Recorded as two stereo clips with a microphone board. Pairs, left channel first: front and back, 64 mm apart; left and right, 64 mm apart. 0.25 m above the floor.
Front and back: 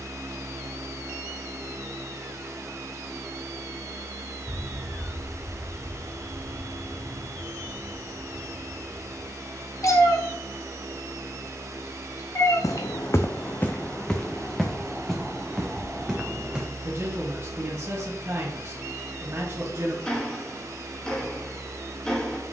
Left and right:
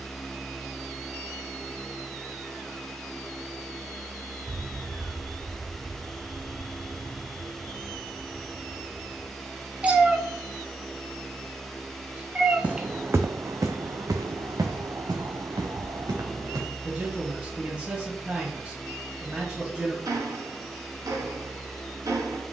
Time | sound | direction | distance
4.5 | an explosion | 125° right | 1.0 m
9.8 | a cat meowing | 20° right | 1.3 m
12.6 | footsteps | 25° right | 0.9 m
16.8 | a man speaking | 155° right | 1.8 m
20.1 | ticking | 75° right | 1.5 m